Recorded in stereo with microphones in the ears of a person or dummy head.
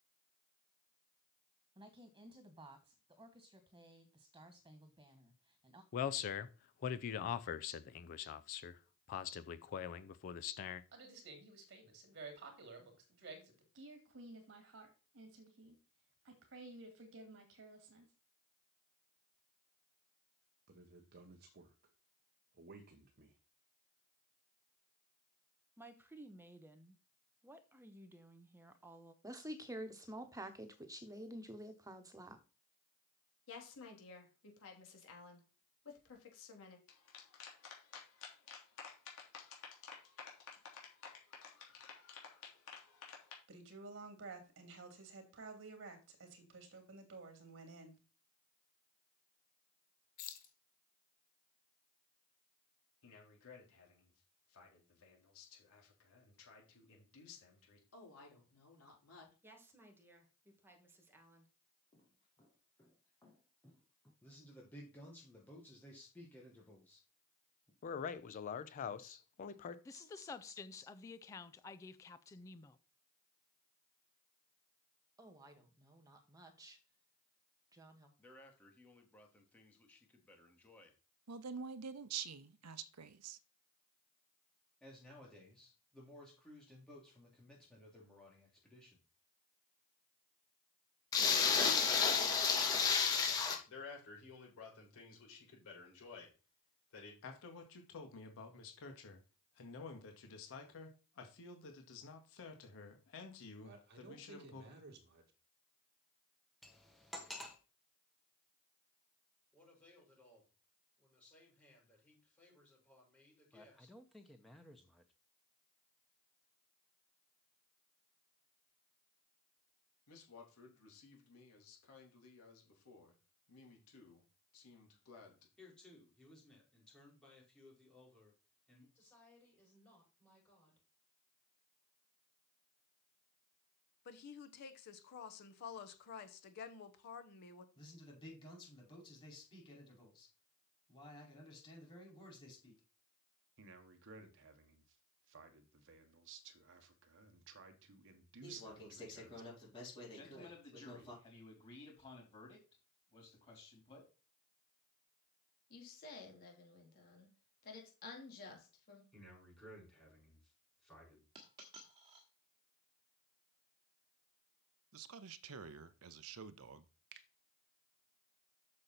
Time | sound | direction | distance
1.8 | a woman speaking | 20° right (ahead or behind) | 1.4 m
5.9 | a man speaking | 45° left (ahead or behind) | 0.7 m
10.9 | a woman speaking | 60° right (ahead or behind) | 3 m
13.8 | a woman speaking | 70° right (ahead or behind) | 2 m
20.7 | a man speaking | 55° right (ahead or behind) | 1.3 m
25.8 | a woman speaking | 15° right (ahead or behind) | 1.1 m
29.2 | a woman speaking | 15° right (ahead or behind) | 1.1 m
33.5 | a woman speaking | 75° left (ahead or behind) | 3 m
36.9 | a clap | 80° left | 3 m
43.5 | a woman speaking | 65° right (ahead or behind) | 3 m
50.2 | keys jangling | 50° left (ahead or behind) | 1.3 m
53.0 | a man speaking | 85° left | 4 m
57.9 | a woman speaking | 85° left | 6 m
59.4 | a woman speaking | 15° right (ahead or behind) | 2.5 m
61.9 | footsteps | 30° left (ahead or behind) | 2.5 m
64.2 | a man speaking | 10° left (ahead or behind) | 2.0 m
67.8 | a man speaking | 45° left (ahead or behind) | 0.8 m
69.8 | a woman speaking | 20° left (ahead or behind) | 0.6 m
75.2 | a woman speaking | 20° right (ahead or behind) | 2.0 m
78.2 | a man speaking | 10° left (ahead or behind) | 2.5 m
81.3 | a woman speaking | 85° right | 0.8 m
84.8 | a man speaking | 5° left (ahead or behind) | 3 m
91.1 | a splash | 20° left (ahead or behind) | 2.5 m
93.7 | a man speaking | 75° left (ahead or behind) | 6 m
97.2 | a man speaking | 70° left (ahead or behind) | 1.9 m
103.6 | a man speaking | 60° right (ahead or behind) | 2.5 m
106.6 | cutlery clinking | centre (ahead or behind) | 0.8 m
109.5 | a man speaking | 10° left (ahead or behind) | 5.5 m
113.5 | a man speaking | centre (ahead or behind) | 0.9 m
120.1 | a man speaking | 80° left | 3.5 m
125.6 | a man speaking | 5° left (ahead or behind) | 5 m
128.9 | a woman speaking | 10° left (ahead or behind) | 6 m
134.1 | a woman speaking | 55° left (ahead or behind) | 1.2 m
137.8 | a man speaking | 25° left (ahead or behind) | 5.5 m
143.6 | a man speaking | 65° right (ahead or behind) | 1.6 m
148.4 | a man speaking | 25° left (ahead or behind) | 4.5 m
150.1 | a man speaking | 35° left (ahead or behind) | 4 m
155.7 | a woman speaking | 50° left (ahead or behind) | 3.5 m
159.1 | a man speaking | 5° left (ahead or behind) | 5.5 m
161.3 | a dropped coin | 20° right (ahead or behind) | 1.4 m
164.9 | a man speaking | 80° right | 0.8 m
167.1 | a finger snap | 55° right (ahead or behind) | 0.7 m